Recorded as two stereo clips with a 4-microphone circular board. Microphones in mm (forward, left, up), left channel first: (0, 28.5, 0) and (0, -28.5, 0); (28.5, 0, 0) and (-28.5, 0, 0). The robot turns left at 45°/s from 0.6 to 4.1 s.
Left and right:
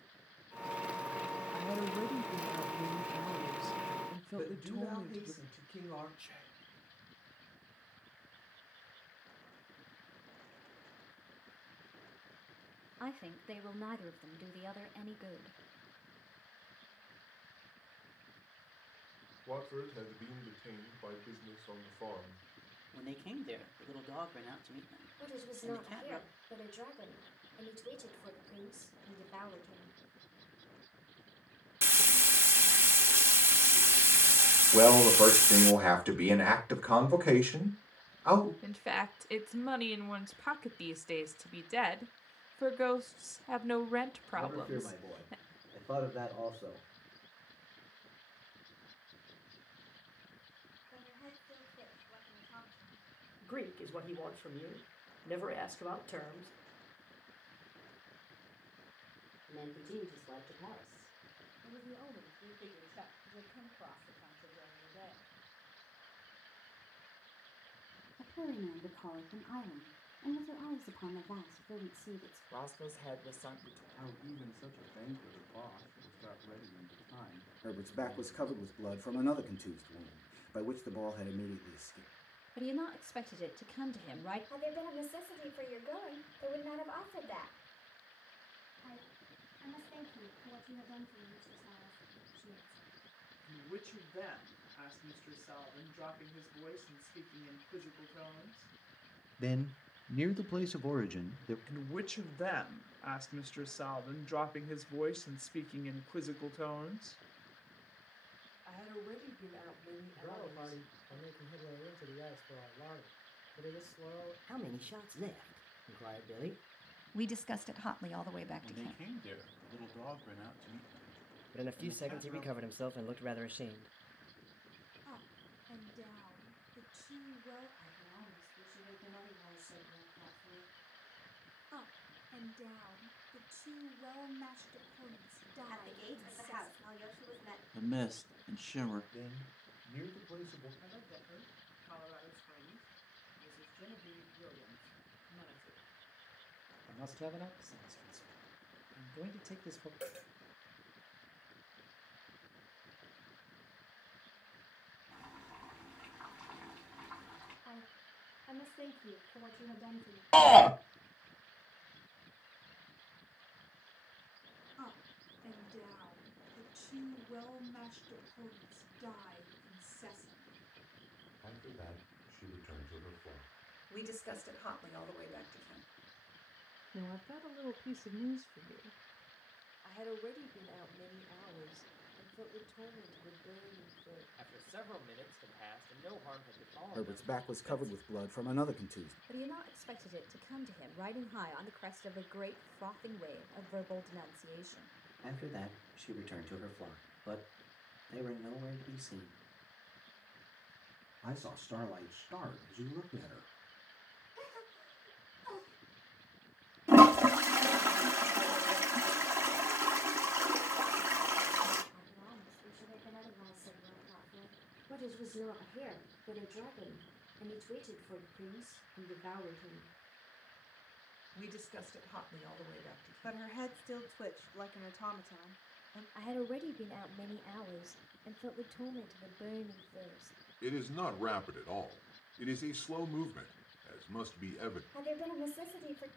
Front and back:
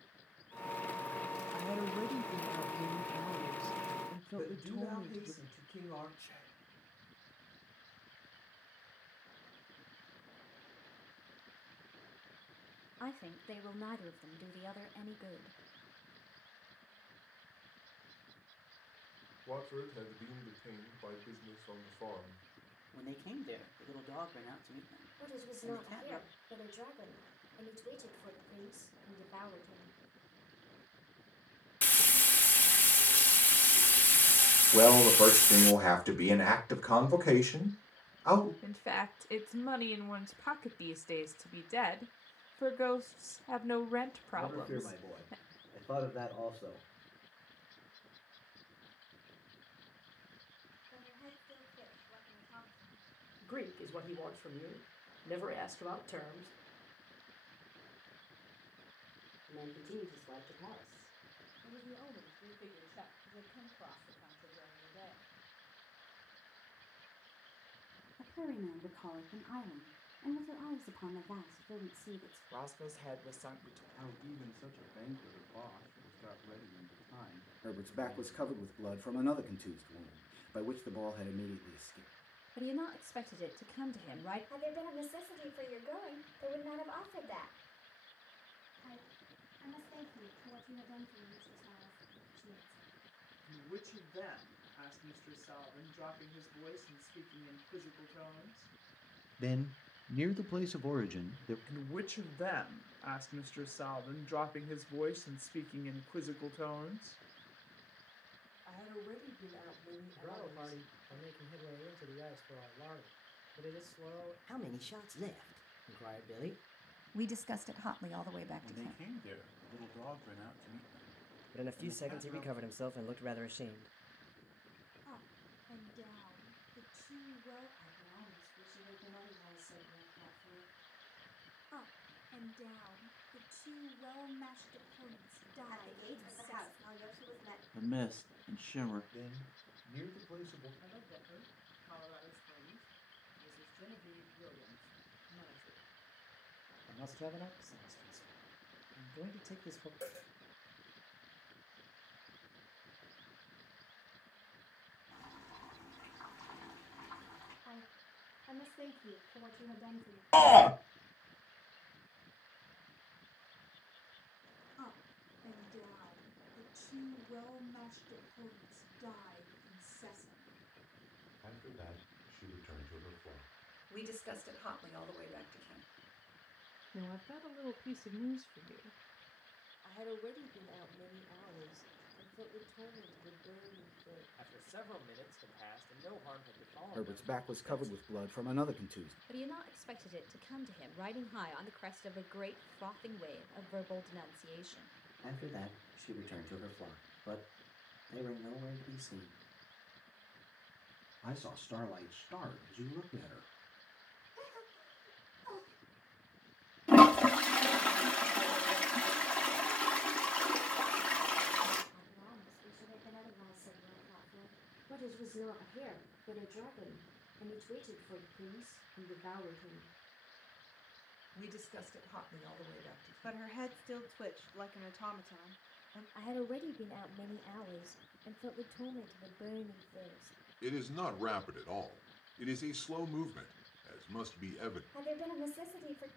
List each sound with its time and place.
1.5 s a woman speaking: 95° left, 0.6 m; by 5.3 s 20° right, 0.6 m
4.3 s a woman speaking: 25° left, 4 m
6.2 s whispering: 20° right, 1.1 m
13.0 s a woman speaking: 30° right, 1.0 m
19.5 s a man speaking: 15° right, 2.5 m
22.9 s a man speaking: 15° right, 1.7 m
25.2 s a woman speaking: 15° left, 4.5 m
31.8 s frying: 50° right, 0.6 m
34.7 s a man speaking: 25° right, 3.5 m
38.6 s a woman speaking: 5° right, 0.9 m
44.4 s a man speaking: 30° right, 2 m
50.9 s a woman speaking: 40° left, 3.5 m
53.4 s a man speaking: 35° left, 2.5 m
59.5 s a woman speaking: 20° left, 2.5 m
61.6 s a woman speaking: 35° right, 2.5 m
68.2 s a woman speaking: 75° left, 1.3 m
72.5 s a woman speaking: 100° left, 1.2 m
74.0 s a man speaking: 60° left, 2 m
77.6 s a man speaking: 55° left, 1.3 m
82.6 s a woman speaking: 25° left, 1.3 m
84.5 s a woman speaking: 40° left, 4 m
88.8 s a woman speaking: 10° right, 7 m
93.4 s a woman speaking: 20° left, 7.5 m
99.4 s a man speaking: 45° left, 0.6 m
101.7 s a woman speaking: 20° left, 1.1 m
108.7 s a woman speaking: 15° right, 5.5 m
110.2 s a man speaking: 90° left, 1.7 m
114.5 s a man speaking: 85° right, 1.0 m
117.1 s a woman speaking: 165° left, 0.6 m
118.6 s a man speaking: 30° left, 1.6 m
121.5 s a man speaking: 145° right, 0.6 m
125.0 s a woman speaking: 5° right, 2.5 m
127.8 s a woman speaking: 15° left, 6 m
131.7 s a woman speaking: 50° right, 2.0 m
135.7 s a woman speaking: 5° right, 7.5 m
137.7 s a man speaking: 5° left, 0.7 m
139.1 s a man speaking: 40° left, 3 m
140.8 s a woman speaking: 25° left, 7 m
146.9 s a man speaking: 10° right, 1.0 m
150.0 s a dropped coin: 5° right, 8 m
155.1 s boiling: 10° right, 5.5 m
157.7 s a woman speaking: 40° left, 2 m
160.3 s a shout: 30° left, 1.1 m
164.8 s a woman speaking: 5° right, 7 m
171.4 s a man speaking: 55° left, 3 m
173.9 s a woman speaking: 55° left, 3 m
176.9 s a woman speaking: 115° right, 0.6 m
179.8 s a woman speaking: 10° left, 1.7 m
184.4 s a man speaking: 25° right, 1.6 m
186.9 s a man speaking: 115° left, 0.6 m
189.3 s a woman speaking: 105° right, 0.8 m
195.2 s a man speaking: 10° right, 4 m
201.2 s a man speaking: 45° right, 1.6 m
204.3 s a gasp: 5° left, 4.5 m
206.9 s a toilet flushing: 65° right, 1.1 m
211.9 s a woman speaking: straight ahead, 4 m
214.9 s a woman speaking: straight ahead, 2.5 m
221.3 s a woman speaking: 20° left, 2.5 m
223.2 s a woman speaking: 65° left, 1.0 m
226.2 s a woman speaking: 10° right, 1.1 m
230.6 s a man speaking: 65° left, 1.2 m
234.9 s a woman speaking: 40° left, 4 m